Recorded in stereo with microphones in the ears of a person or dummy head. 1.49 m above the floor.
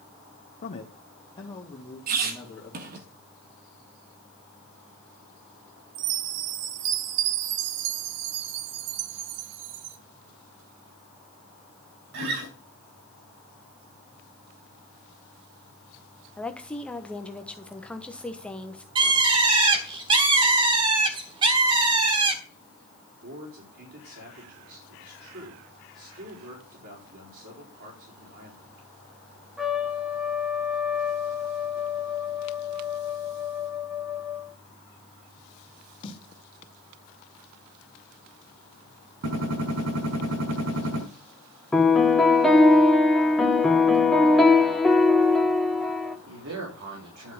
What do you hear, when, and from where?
0.6 s a man speaking: 40° left (ahead or behind), 1.1 m; by 3.1 s 10° left (ahead or behind), 3 m
2.1 s a squeak: 50° right (ahead or behind), 1.5 m
6.0 s a chime: 60° right (ahead or behind), 1.0 m
12.1 s a guitar: 65° right (ahead or behind), 5 m
16.4 s a woman speaking: 5° left (ahead or behind), 1.2 m
18.9 s a bird: 30° right (ahead or behind), 1.4 m
23.2 s a man speaking: 60° right (ahead or behind), 4.5 m
29.6 s a trumpet: 10° right (ahead or behind), 1.5 m
36.0 s a snare drum: 40° left (ahead or behind), 3.5 m
39.2 s a gunshot: 65° right (ahead or behind), 6.5 m
41.7 s a piano: centre (ahead or behind), 1.9 m
46.3 s a man speaking: 75° right (ahead or behind), 3.5 m